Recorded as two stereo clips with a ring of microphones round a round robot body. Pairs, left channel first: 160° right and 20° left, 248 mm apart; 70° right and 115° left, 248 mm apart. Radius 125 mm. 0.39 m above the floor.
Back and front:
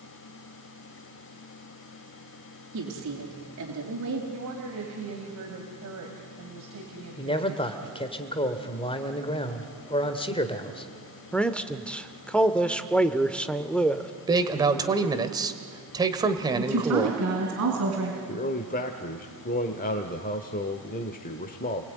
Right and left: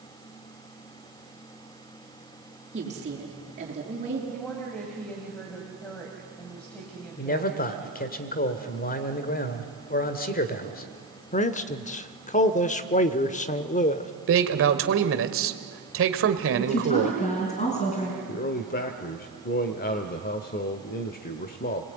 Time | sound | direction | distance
2.7 | a woman speaking | 50° left | 5.5 m
4.3 | a woman speaking | 15° left | 3 m
7.2 | a man speaking | 100° right | 1.7 m
11.3 | a man speaking | 75° right | 0.9 m
14.3 | a man speaking | 95° left | 1.7 m
16.6 | a woman speaking | 5° right | 3.5 m
18.3 | a man speaking | 110° right | 1.1 m